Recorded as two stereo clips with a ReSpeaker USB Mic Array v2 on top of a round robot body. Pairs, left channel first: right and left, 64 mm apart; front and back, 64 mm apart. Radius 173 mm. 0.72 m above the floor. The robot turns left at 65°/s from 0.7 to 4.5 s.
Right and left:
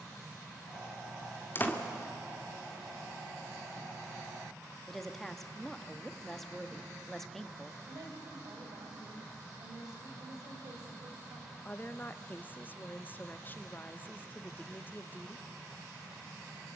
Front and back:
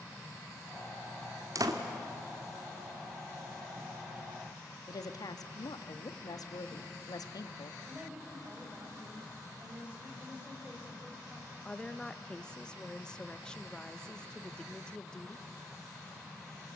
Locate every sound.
1.6 s a door slam: 145° right, 1.6 m; by 1.8 s 165° right, 1.6 m
4.9 s a woman speaking: 5° right, 1.5 m
7.9 s a woman speaking: 110° left, 4.5 m
11.7 s a woman speaking: 65° right, 1.1 m